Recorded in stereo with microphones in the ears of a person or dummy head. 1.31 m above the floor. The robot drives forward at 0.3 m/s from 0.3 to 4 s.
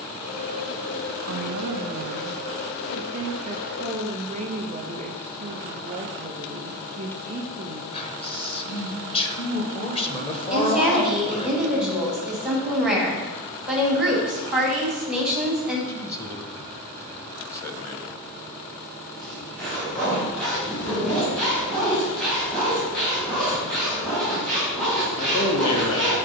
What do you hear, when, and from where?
1.3 s a woman speaking: 55° right (ahead or behind), 0.7 m; by 7.8 s 25° right (ahead or behind), 1.3 m
7.9 s a man speaking: 30° left (ahead or behind), 1.1 m
10.5 s a woman speaking: centre (ahead or behind), 1.7 m
15.9 s a man speaking: 15° left (ahead or behind), 1.0 m
19.2 s a zipper: 5° left (ahead or behind), 3.5 m
25.2 s a man speaking: 25° left (ahead or behind), 1.9 m